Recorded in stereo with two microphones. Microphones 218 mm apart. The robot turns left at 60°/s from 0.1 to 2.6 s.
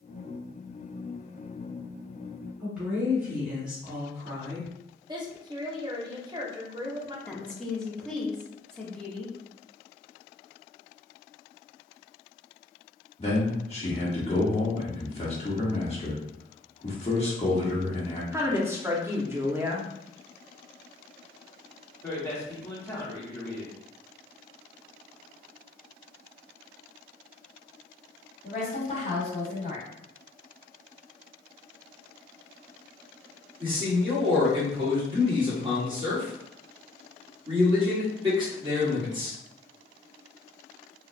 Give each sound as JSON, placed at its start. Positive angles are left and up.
{"t": 2.6, "sound": "a woman speaking", "side_deg": -5, "distance_m": 1.8}
{"t": 5.1, "sound": "a woman speaking", "side_deg": -20, "distance_m": 0.8}
{"t": 7.3, "sound": "a woman speaking", "side_deg": 5, "distance_m": 0.7}
{"t": 13.2, "sound": "a man speaking", "side_deg": 30, "distance_m": 1.1}
{"t": 18.3, "sound": "a woman speaking", "side_deg": -10, "distance_m": 0.6}
{"t": 22.0, "sound": "a man speaking", "side_deg": 15, "distance_m": 1.1}
{"t": 28.4, "sound": "a woman speaking", "side_deg": 35, "distance_m": 1.4}
{"t": 33.6, "sound": "a man speaking", "side_deg": -20, "distance_m": 1.4}